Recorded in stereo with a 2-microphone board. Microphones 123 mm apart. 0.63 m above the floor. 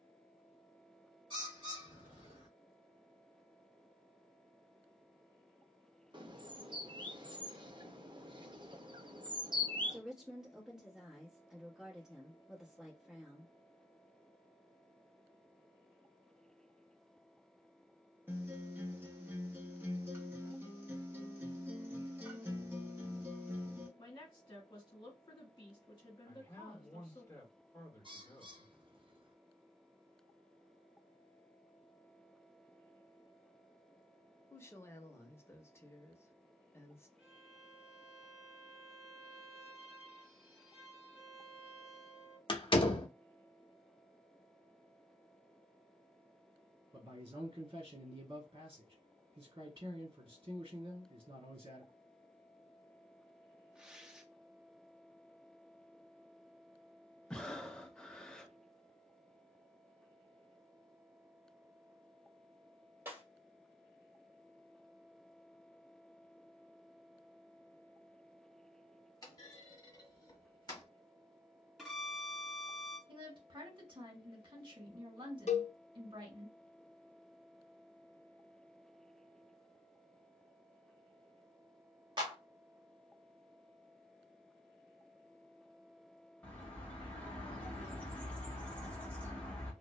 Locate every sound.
1.3 s a bird: 35° right (ahead or behind), 1.3 m
6.1 s a bird: 40° right (ahead or behind), 0.5 m
9.9 s a woman speaking: 5° right (ahead or behind), 0.9 m
18.3 s a guitar: 20° right (ahead or behind), 0.8 m
24.0 s a woman speaking: 35° left (ahead or behind), 1.3 m
26.2 s a man speaking: 25° left (ahead or behind), 1.7 m
28.0 s a bird: 40° right (ahead or behind), 0.6 m
34.5 s a woman speaking: 20° left (ahead or behind), 0.6 m
37.2 s a violin: 5° right (ahead or behind), 1.5 m
42.5 s a door slam: 45° left (ahead or behind), 0.6 m
46.9 s a man speaking: 40° right (ahead or behind), 1.2 m
53.8 s tearing paper: 5° right (ahead or behind), 0.7 m
57.3 s breathing: 5° left (ahead or behind), 0.6 m
63.0 s breaking glass: 20° right (ahead or behind), 1.5 m
69.2 s a clunk: 30° left (ahead or behind), 1.4 m
71.8 s a violin: centre (ahead or behind), 1.3 m
73.1 s a woman speaking: 40° right (ahead or behind), 1.3 m
75.5 s a cowbell: 65° left (ahead or behind), 0.6 m
82.2 s a clap: 40° right (ahead or behind), 1.1 m
86.4 s a bird: 10° left (ahead or behind), 1.2 m